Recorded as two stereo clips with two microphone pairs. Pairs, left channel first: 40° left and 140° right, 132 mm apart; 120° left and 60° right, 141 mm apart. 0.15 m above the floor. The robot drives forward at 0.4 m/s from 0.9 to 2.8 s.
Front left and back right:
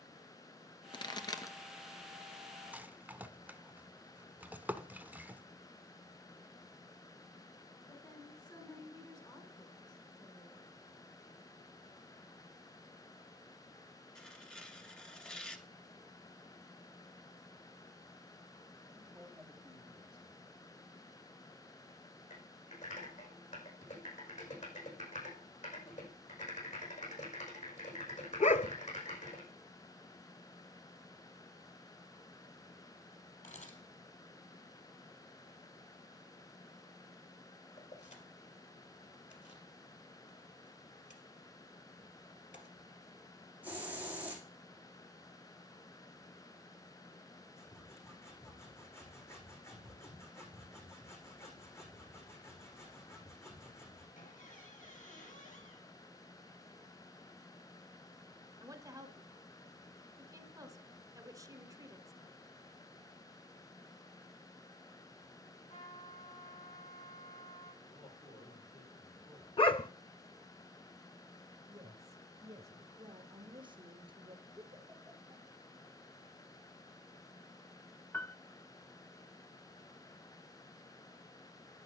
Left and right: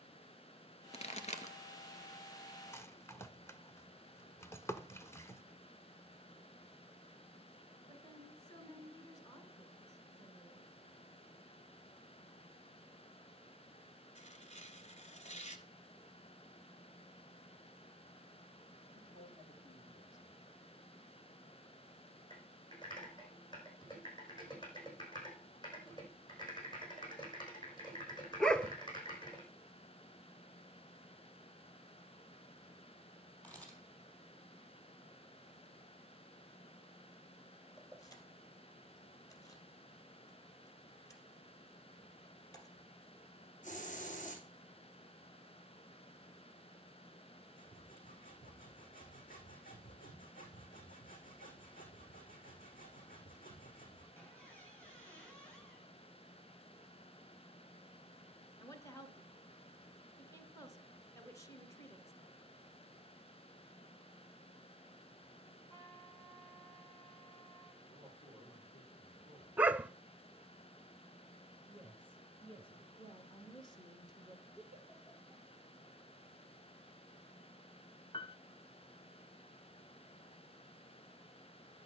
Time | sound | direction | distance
0.9 | a pop | 85° left | 1.1 m
2.7 | a rattle | 160° left | 0.7 m
7.9 | a woman speaking | 75° left | 2.0 m
14.2 | tearing paper | 120° left | 1.1 m
18.9 | a man speaking | 130° left | 5 m
22.3 | typing on a keyboard | 60° left | 5.5 m
28.4 | a dog barking | 30° left | 0.6 m
33.4 | a camera shutter | 40° left | 3.5 m
37.8 | keys jangling | 55° left | 2.5 m
43.6 | a hiss | 140° left | 4 m
47.6 | sawing | 110° left | 5 m
54.1 | a squeak | 40° left | 6.5 m
58.6 | a woman speaking | 175° left | 1.8 m
65.5 | a trumpet | 65° left | 8 m
67.8 | a man speaking | 60° left | 9 m
69.6 | a dog barking | 10° left | 0.5 m
71.7 | a woman speaking | 170° right | 1.3 m
73.0 | a woman speaking | 175° left | 2 m
74.6 | a giggle | 145° left | 4 m
78.1 | a piano | 105° left | 0.6 m